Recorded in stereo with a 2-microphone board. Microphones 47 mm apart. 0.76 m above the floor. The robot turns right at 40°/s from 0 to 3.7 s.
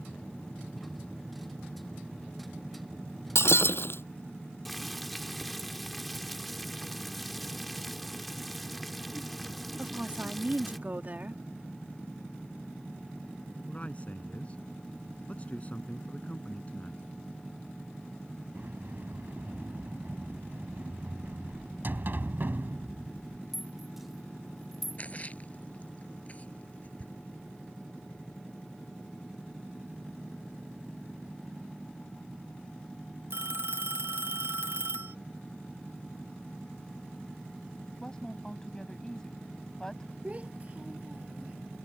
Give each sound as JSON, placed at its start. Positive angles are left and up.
{"t": 3.4, "sound": "breaking glass", "side_deg": 75}
{"t": 4.7, "sound": "boiling", "side_deg": 5}
{"t": 9.8, "sound": "a woman speaking", "side_deg": -40}
{"t": 13.7, "sound": "a man speaking", "side_deg": 35}
{"t": 18.6, "sound": "a sliding door", "side_deg": -45}
{"t": 23.5, "sound": "a rattle", "side_deg": 0}
{"t": 25.0, "sound": "a splash", "side_deg": 35}
{"t": 33.3, "sound": "a phone ringing", "side_deg": -55}
{"t": 37.9, "sound": "a woman speaking", "side_deg": 15}
{"t": 40.2, "sound": "a child speaking", "side_deg": -30}